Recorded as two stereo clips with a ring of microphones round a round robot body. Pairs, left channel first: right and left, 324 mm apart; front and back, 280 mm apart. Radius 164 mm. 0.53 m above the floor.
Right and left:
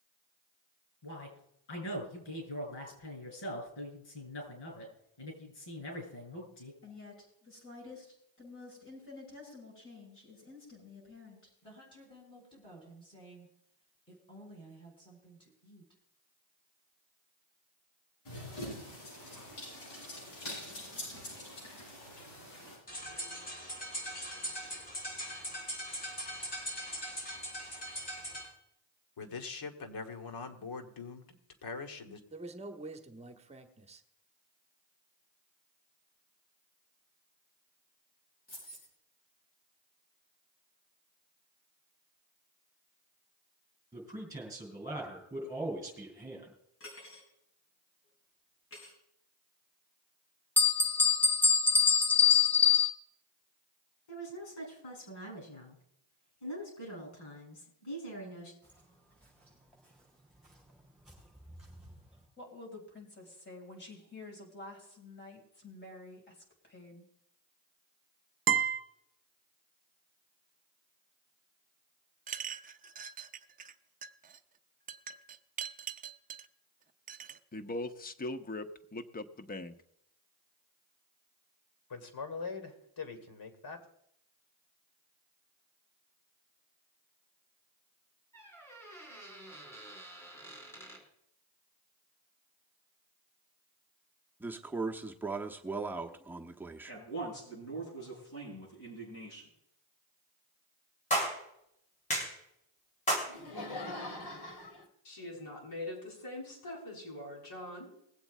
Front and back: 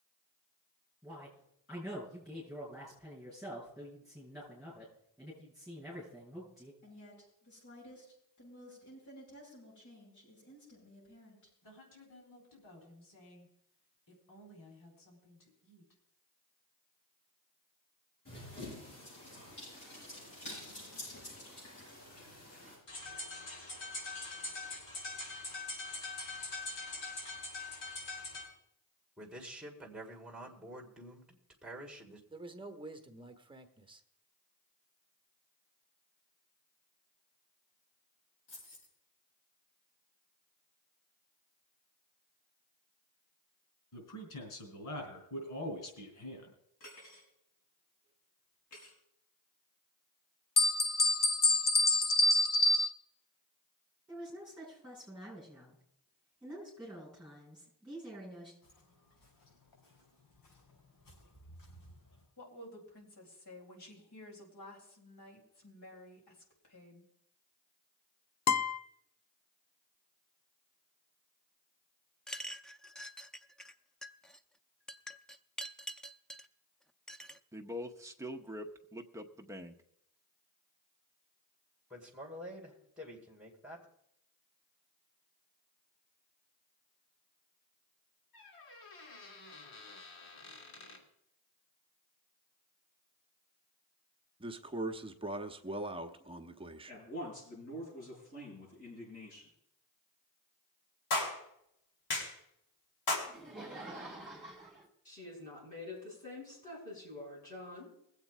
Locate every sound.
1.0 s a man speaking: 90° right, 7 m
6.8 s a woman speaking: 40° right, 9 m
11.6 s a woman speaking: 15° right, 4 m
18.2 s running footsteps: 60° right, 9.5 m; by 22.8 s 50° right, 11.5 m
22.9 s a bird: 25° right, 4.5 m
29.2 s a man speaking: 90° right, 1.7 m
32.3 s a man speaking: 130° left, 1.1 m
38.5 s keys jangling: 25° right, 5.5 m
43.9 s a man speaking: 10° left, 4 m
46.8 s cutlery clinking: 40° right, 4.5 m
50.6 s a bell: 10° right, 0.9 m
54.1 s a woman speaking: 90° right, 7 m
58.6 s footsteps: 5° right, 5 m; by 62.3 s 5° left, 7 m
62.4 s a woman speaking: 35° right, 4 m
68.5 s a guitar: 35° left, 0.8 m
72.3 s a clink: 85° left, 0.6 m
77.5 s a man speaking: 115° right, 0.7 m
81.9 s a man speaking: 95° right, 2 m
88.3 s a squeak: 5° right, 2.5 m
94.4 s a man speaking: 165° left, 0.9 m
96.9 s a man speaking: 50° right, 8 m
101.1 s a clap: 20° right, 4 m
103.3 s laughter: 90° right, 3 m
105.0 s a woman speaking: 70° right, 6.5 m